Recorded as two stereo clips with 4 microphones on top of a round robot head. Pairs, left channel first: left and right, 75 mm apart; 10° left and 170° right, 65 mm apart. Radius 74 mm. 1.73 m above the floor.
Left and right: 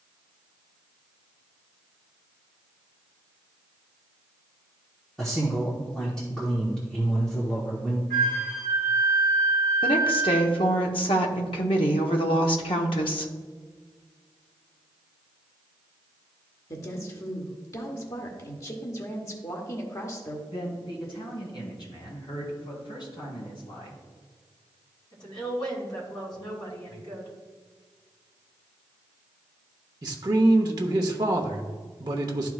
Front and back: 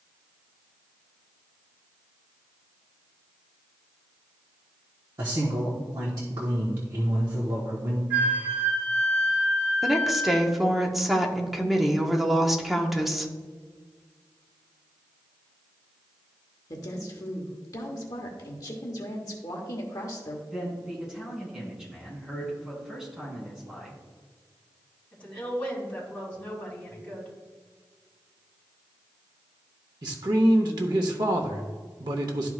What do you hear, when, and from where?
5.2 s a man speaking: 170° left, 1.1 m
8.1 s a flute: 160° left, 2.0 m
9.8 s a woman speaking: 105° left, 0.8 m
16.7 s a woman speaking: 40° left, 1.0 m
20.5 s a man speaking: 110° left, 3 m
25.1 s a woman speaking: 85° left, 3 m
30.0 s a man speaking: 135° right, 0.8 m